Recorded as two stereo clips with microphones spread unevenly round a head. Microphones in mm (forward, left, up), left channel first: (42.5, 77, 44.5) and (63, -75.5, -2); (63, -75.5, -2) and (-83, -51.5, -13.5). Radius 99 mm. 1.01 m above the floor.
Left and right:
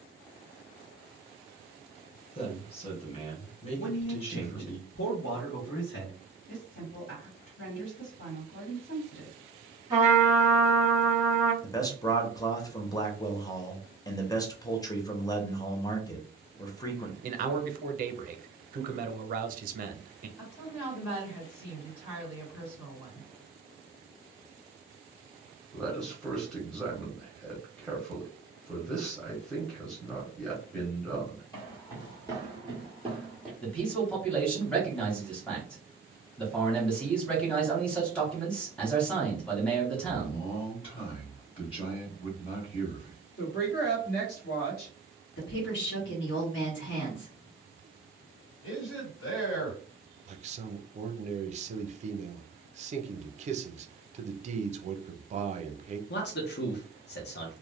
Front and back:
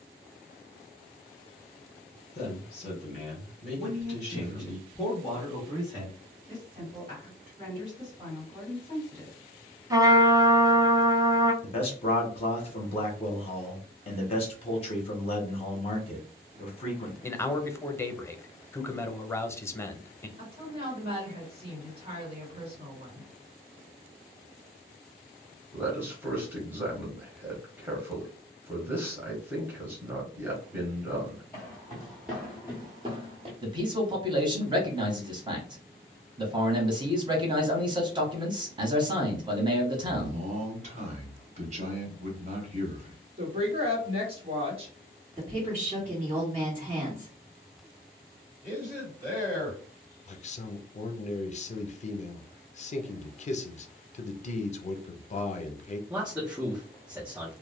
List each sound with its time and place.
2.4 s a man speaking: 40° left, 1.4 m
3.8 s a man speaking: 85° left, 0.8 m
6.5 s a woman speaking: 105° left, 1.6 m
9.9 s a trumpet: 135° right, 0.7 m
11.6 s a man speaking: 20° left, 0.7 m
17.2 s a man speaking: 85° right, 0.6 m
20.4 s a woman speaking: 105° left, 1.6 m
25.7 s a man speaking: 140° right, 0.9 m
31.5 s footsteps: 60° left, 1.5 m; by 33.5 s 155° left, 1.1 m
33.6 s a man speaking: 160° right, 0.8 m
40.0 s a man speaking: 165° left, 1.1 m
43.4 s a woman speaking: 125° left, 1.2 m
45.4 s a woman speaking: 95° left, 1.1 m
48.6 s a man speaking: 105° left, 1.4 m
50.3 s a man speaking: 50° right, 0.6 m
56.1 s a man speaking: 90° left, 0.6 m